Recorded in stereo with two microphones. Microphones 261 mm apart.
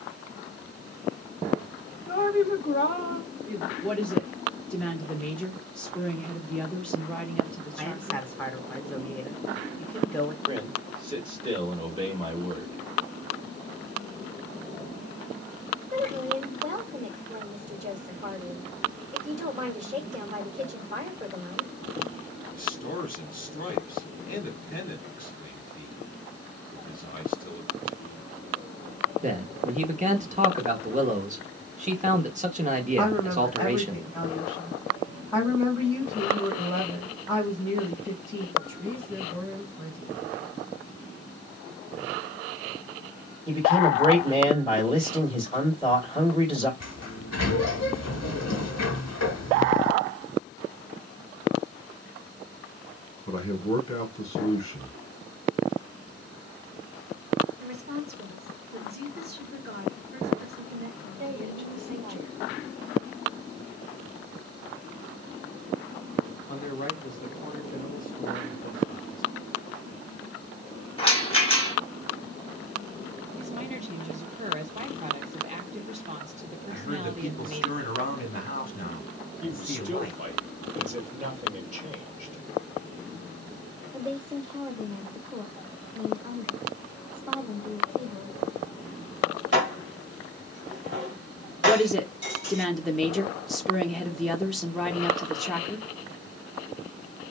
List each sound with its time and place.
2.1 s a woman speaking: 40° left (ahead or behind), 0.9 m
3.8 s a woman speaking: 5° left (ahead or behind), 1.1 m
7.8 s a man speaking: 5° left (ahead or behind), 0.9 m
10.5 s a man speaking: 20° right (ahead or behind), 1.8 m
15.9 s a woman speaking: 25° right (ahead or behind), 1.4 m
22.5 s a man speaking: 35° left (ahead or behind), 1.1 m
29.2 s a man speaking: 30° right (ahead or behind), 0.8 m
33.0 s a woman speaking: 10° right (ahead or behind), 1.7 m
38.6 s a woman speaking: 10° right (ahead or behind), 2 m
43.5 s a man speaking: 20° right (ahead or behind), 1.7 m
46.8 s a sliding door: 75° left (ahead or behind), 0.6 m
53.3 s a man speaking: 15° left (ahead or behind), 1.2 m
57.6 s a woman speaking: 40° right (ahead or behind), 1.5 m
61.2 s a woman speaking: 45° right (ahead or behind), 2 m
66.5 s a man speaking: 30° left (ahead or behind), 0.9 m
71.0 s a rattle: 20° left (ahead or behind), 0.8 m
73.4 s a woman speaking: 25° right (ahead or behind), 0.8 m
76.7 s a man speaking: 30° left (ahead or behind), 1.5 m
79.4 s a man speaking: 30° right (ahead or behind), 1.6 m
83.9 s a woman speaking: 15° right (ahead or behind), 1.3 m
89.5 s dishes clattering: 45° right (ahead or behind), 1.6 m
91.6 s a woman speaking: centre (ahead or behind), 0.7 m